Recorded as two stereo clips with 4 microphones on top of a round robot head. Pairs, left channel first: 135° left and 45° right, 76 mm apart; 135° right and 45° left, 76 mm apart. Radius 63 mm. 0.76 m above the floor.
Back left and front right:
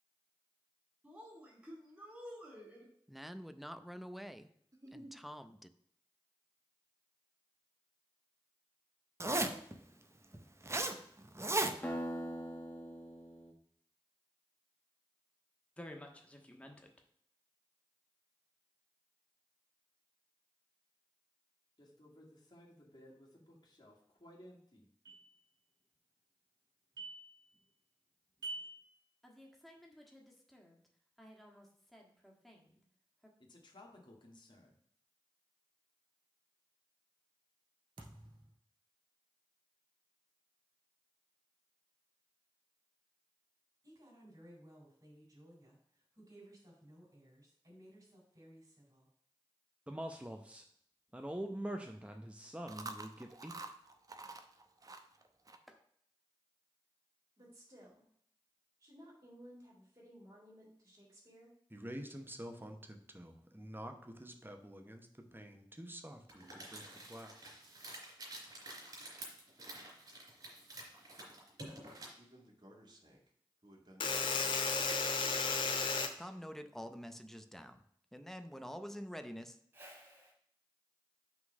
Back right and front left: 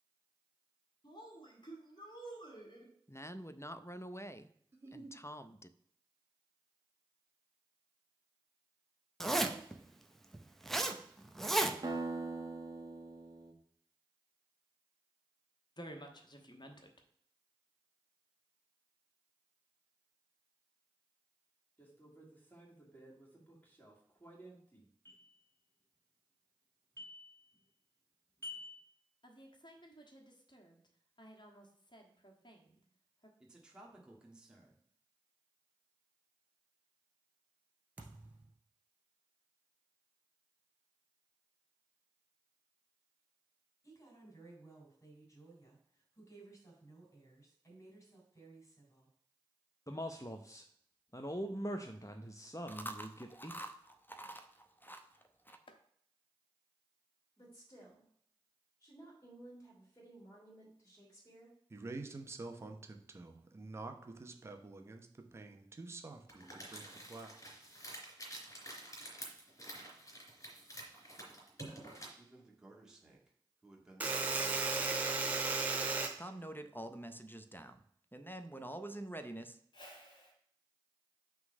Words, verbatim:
Holy cannoli! Nan would not run away, and Tom did. Very much as if you meant it. Just over the side of the bed was a bookshelf, quite empty. Of the excitement which had disturbed, I had almost said profaned. Her it's a tropical concern. He got on very well with Lady Julia, who gave herself no airs and made herself very civil. The Maslows, an old merchant and his son, will give eight. But still, should not England have a fitting monument to Shakespeare? He raised himself on tiptoe and knocked with his pebble against the pane too softly to break the glass. Even the garter snake, who had been... Tom noted all the messages down, and then, when all was in readiness,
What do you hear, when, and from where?
1.0 s a woman speaking: 115° right, 2.5 m
3.1 s a woman speaking: 135° right, 0.5 m
4.7 s a giggle: 10° right, 1.4 m
9.2 s a zipper: 55° right, 0.8 m
11.8 s a guitar: 65° left, 1.7 m
15.8 s a woman speaking: 150° right, 1.2 m
21.8 s a man speaking: 160° left, 2.5 m
25.1 s a bell: 75° right, 3.5 m
29.2 s a woman speaking: 135° right, 1.6 m
33.4 s a man speaking: 125° left, 1.4 m
38.0 s a thud: 20° right, 1.2 m
43.8 s a woman speaking: 85° right, 4 m
49.9 s a man speaking: 115° right, 0.6 m
52.7 s chewing: 75° right, 0.7 m
55.7 s chopping: 135° right, 0.7 m
57.4 s a woman speaking: 80° right, 3 m
61.7 s a man speaking: 5° left, 1.1 m
66.3 s crumpling: 85° right, 3.5 m
72.2 s a man speaking: 35° right, 1.9 m
74.0 s a buzzer: 115° left, 0.6 m
76.2 s a man speaking: 145° right, 0.7 m
79.7 s a whoosh: 110° right, 2.5 m